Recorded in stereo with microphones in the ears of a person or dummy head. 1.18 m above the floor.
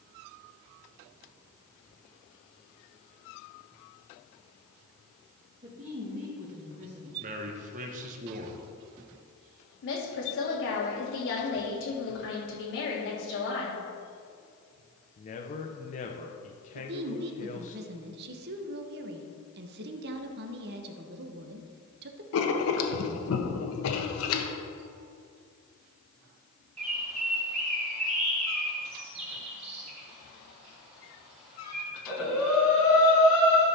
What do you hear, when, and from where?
5.6 s a woman speaking: 35° right (ahead or behind), 1.9 m
7.2 s a man speaking: 45° right (ahead or behind), 1.1 m
9.8 s a woman speaking: 65° left (ahead or behind), 2.5 m
15.2 s a man speaking: 35° left (ahead or behind), 0.8 m
16.8 s a woman speaking: 55° right (ahead or behind), 0.9 m
22.3 s writing: 75° left (ahead or behind), 1.1 m
26.8 s a bird: 35° right (ahead or behind), 3 m
31.9 s breathing: centre (ahead or behind), 3.5 m